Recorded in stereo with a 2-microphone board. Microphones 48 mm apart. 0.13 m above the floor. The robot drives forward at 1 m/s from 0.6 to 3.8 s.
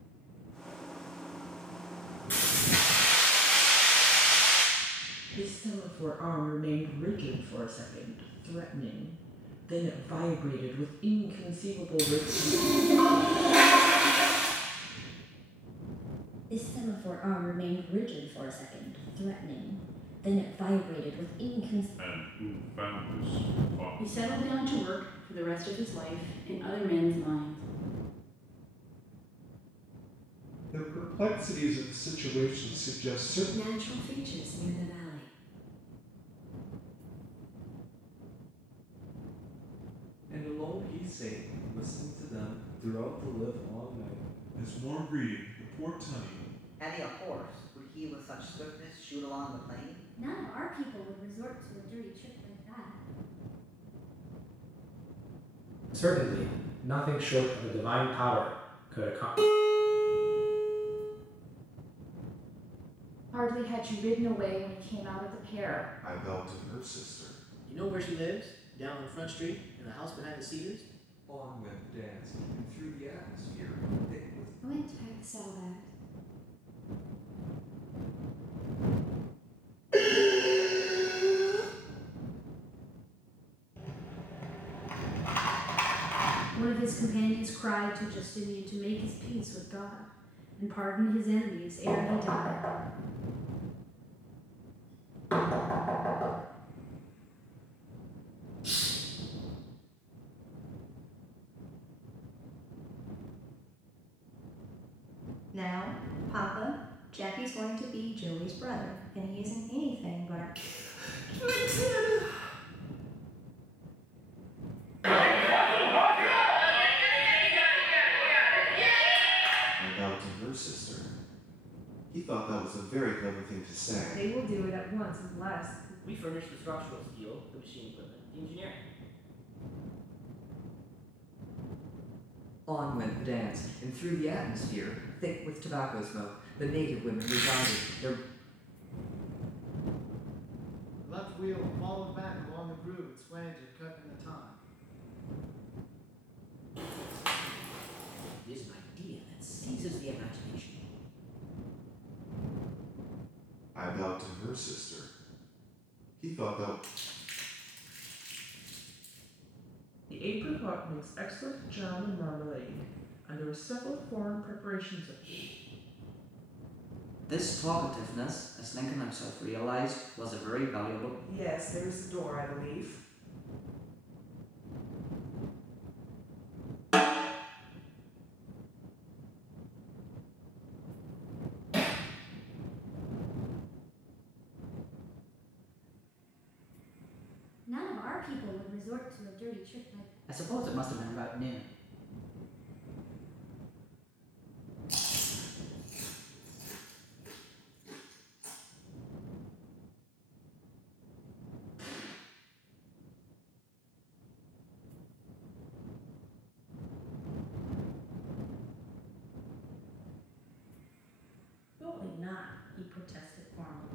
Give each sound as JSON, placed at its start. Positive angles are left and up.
{"t": 2.3, "sound": "keys jangling", "side_deg": 45, "distance_m": 1.2}
{"t": 5.4, "sound": "a woman speaking", "side_deg": -25, "distance_m": 1.4}
{"t": 12.0, "sound": "a toilet flushing", "side_deg": -20, "distance_m": 0.8}
{"t": 16.5, "sound": "a woman speaking", "side_deg": 0, "distance_m": 2.5}
{"t": 22.0, "sound": "a man speaking", "side_deg": 20, "distance_m": 1.5}
{"t": 24.0, "sound": "a woman speaking", "side_deg": 45, "distance_m": 1.7}
{"t": 30.7, "sound": "a man speaking", "side_deg": 45, "distance_m": 2.0}
{"t": 33.5, "sound": "a woman speaking", "side_deg": 30, "distance_m": 2.5}
{"t": 40.3, "sound": "a man speaking", "side_deg": 35, "distance_m": 1.8}
{"t": 44.6, "sound": "a man speaking", "side_deg": 30, "distance_m": 2.5}
{"t": 46.8, "sound": "a man speaking", "side_deg": 35, "distance_m": 2.0}
{"t": 50.2, "sound": "a woman speaking", "side_deg": 30, "distance_m": 2.0}
{"t": 55.9, "sound": "a man speaking", "side_deg": -25, "distance_m": 1.6}
{"t": 59.4, "sound": "a guitar", "side_deg": 5, "distance_m": 2.0}
{"t": 63.3, "sound": "a woman speaking", "side_deg": -25, "distance_m": 1.4}
{"t": 66.0, "sound": "a man speaking", "side_deg": -15, "distance_m": 1.6}
{"t": 67.7, "sound": "a man speaking", "side_deg": -5, "distance_m": 1.1}
{"t": 71.3, "sound": "a woman speaking", "side_deg": 10, "distance_m": 2.0}
{"t": 74.6, "sound": "a woman speaking", "side_deg": 5, "distance_m": 1.8}
{"t": 79.9, "sound": "breathing", "side_deg": 45, "distance_m": 1.8}
{"t": 83.8, "sound": "a rattle", "side_deg": 55, "distance_m": 0.6}
{"t": 86.6, "sound": "a woman speaking", "side_deg": 25, "distance_m": 1.6}
{"t": 91.9, "sound": "knocking", "side_deg": 35, "distance_m": 1.7}
{"t": 98.6, "sound": "a hiss", "side_deg": -5, "distance_m": 1.7}
{"t": 105.5, "sound": "a woman speaking", "side_deg": -10, "distance_m": 1.4}
{"t": 110.5, "sound": "a sneeze", "side_deg": -20, "distance_m": 1.0}
{"t": 115.0, "sound": "a shout", "side_deg": -20, "distance_m": 1.5}
{"t": 119.8, "sound": "a man speaking", "side_deg": 30, "distance_m": 2.5}
{"t": 124.1, "sound": "a woman speaking", "side_deg": 40, "distance_m": 1.3}
{"t": 126.0, "sound": "a man speaking", "side_deg": -30, "distance_m": 1.3}
{"t": 132.7, "sound": "a woman speaking", "side_deg": 20, "distance_m": 1.3}
{"t": 137.2, "sound": "a squeak", "side_deg": -55, "distance_m": 0.6}
{"t": 141.0, "sound": "a man speaking", "side_deg": 25, "distance_m": 1.3}
{"t": 146.8, "sound": "ticking", "side_deg": -30, "distance_m": 0.9}
{"t": 148.4, "sound": "a man speaking", "side_deg": 10, "distance_m": 1.6}
{"t": 153.8, "sound": "a man speaking", "side_deg": -20, "distance_m": 2.0}
{"t": 156.8, "sound": "crumpling", "side_deg": -5, "distance_m": 1.5}
{"t": 160.1, "sound": "a woman speaking", "side_deg": 25, "distance_m": 1.1}
{"t": 165.2, "sound": "whispering", "side_deg": -25, "distance_m": 1.2}
{"t": 167.3, "sound": "a man speaking", "side_deg": 5, "distance_m": 1.3}
{"t": 171.2, "sound": "a woman speaking", "side_deg": 35, "distance_m": 2.0}
{"t": 176.9, "sound": "a snare drum", "side_deg": -5, "distance_m": 1.6}
{"t": 181.7, "sound": "hammering", "side_deg": 0, "distance_m": 2.5}
{"t": 187.7, "sound": "a woman speaking", "side_deg": 25, "distance_m": 1.3}
{"t": 190.3, "sound": "a man speaking", "side_deg": -20, "distance_m": 1.1}
{"t": 194.9, "sound": "chewing", "side_deg": 35, "distance_m": 0.8}
{"t": 201.8, "sound": "an explosion", "side_deg": 15, "distance_m": 2.0}
{"t": 211.8, "sound": "a woman speaking", "side_deg": 5, "distance_m": 2.0}